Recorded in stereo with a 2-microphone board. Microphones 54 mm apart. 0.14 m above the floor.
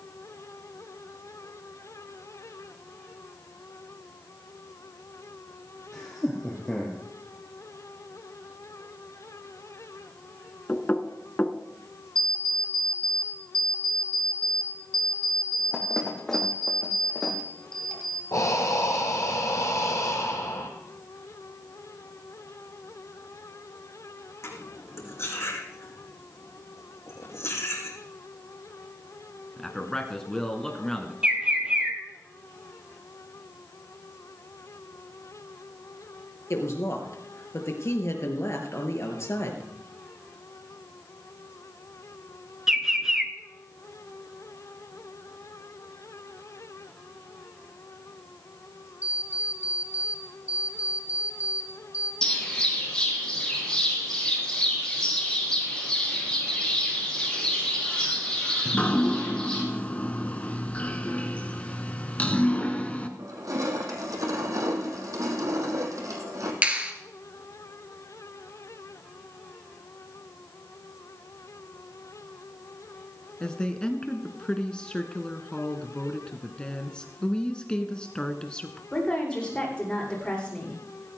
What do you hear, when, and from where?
5.9 s laughter: 10° left (ahead or behind), 3 m
10.7 s knocking: 30° left (ahead or behind), 1.1 m
12.2 s an alarm clock: 10° left (ahead or behind), 2.5 m
18.3 s breathing: 75° left (ahead or behind), 3 m
24.4 s cutlery clinking: 55° left (ahead or behind), 4 m
29.6 s a man speaking: 10° left (ahead or behind), 1.5 m
31.2 s a bird: 20° right (ahead or behind), 2 m
36.5 s a woman speaking: 55° left (ahead or behind), 3 m
42.7 s a bird: 10° right (ahead or behind), 0.9 m
49.0 s an alarm clock: 65° left (ahead or behind), 3 m
52.2 s a bird: 15° left (ahead or behind), 5.5 m
58.6 s dripping: 25° left (ahead or behind), 1.5 m
63.2 s crushing: 75° right (ahead or behind), 2.5 m
66.6 s a clap: 25° right (ahead or behind), 1.8 m
73.4 s a woman speaking: 15° left (ahead or behind), 1.3 m
78.9 s a woman speaking: 20° left (ahead or behind), 8 m